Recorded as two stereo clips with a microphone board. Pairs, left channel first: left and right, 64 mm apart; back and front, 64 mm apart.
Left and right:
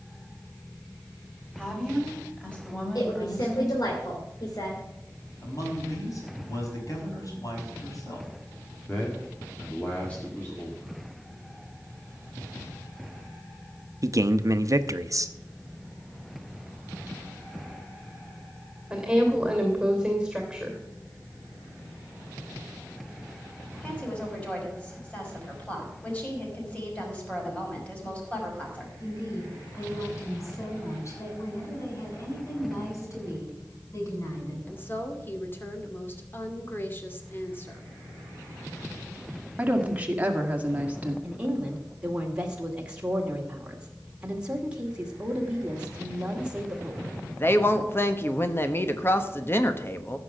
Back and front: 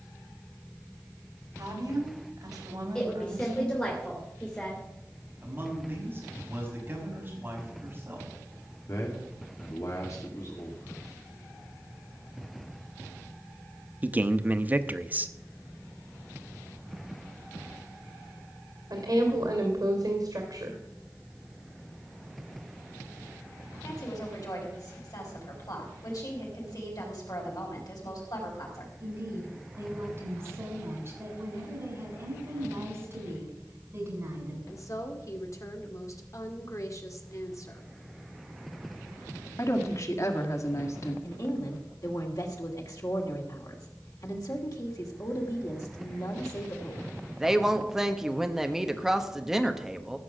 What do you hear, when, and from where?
1.6 s a woman speaking: 10° left, 5 m; by 3.9 s 25° left, 5 m
3.0 s a woman speaking: 105° left, 2.5 m
5.4 s a man speaking: 55° left, 5.5 m
8.9 s a man speaking: 155° left, 2 m
14.0 s a man speaking: 60° right, 0.8 m
18.9 s a woman speaking: 10° right, 2.5 m
23.8 s a woman speaking: 160° left, 5 m
29.0 s a woman speaking: 50° left, 7 m
34.7 s a woman speaking: 145° left, 2 m
39.6 s a woman speaking: 155° right, 2 m
41.2 s a woman speaking: 160° right, 2.5 m
47.4 s a woman speaking: 80° left, 1.1 m